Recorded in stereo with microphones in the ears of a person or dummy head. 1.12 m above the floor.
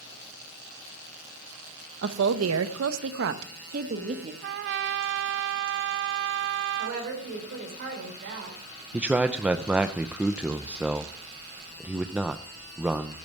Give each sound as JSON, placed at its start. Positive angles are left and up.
{"t": 2.0, "sound": "a woman speaking", "side_deg": -60, "distance_m": 1.0}
{"t": 4.4, "sound": "a trumpet", "side_deg": -60, "distance_m": 0.7}
{"t": 6.8, "sound": "a woman speaking", "side_deg": -55, "distance_m": 3.5}
{"t": 8.9, "sound": "a man speaking", "side_deg": -10, "distance_m": 0.5}